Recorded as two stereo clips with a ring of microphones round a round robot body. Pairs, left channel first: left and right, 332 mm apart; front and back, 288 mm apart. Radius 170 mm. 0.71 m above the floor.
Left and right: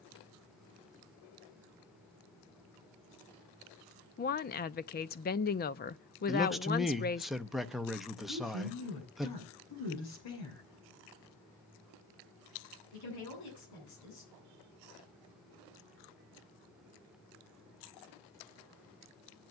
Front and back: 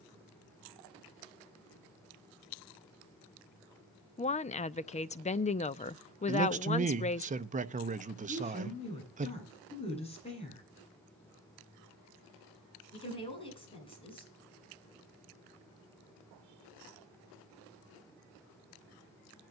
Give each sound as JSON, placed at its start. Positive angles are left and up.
{"t": 4.2, "sound": "a woman speaking", "azimuth_deg": 50, "distance_m": 0.6}
{"t": 6.3, "sound": "a man speaking", "azimuth_deg": 180, "distance_m": 0.7}
{"t": 8.3, "sound": "a woman speaking", "azimuth_deg": 70, "distance_m": 9.5}
{"t": 12.9, "sound": "a woman speaking", "azimuth_deg": 70, "distance_m": 9.5}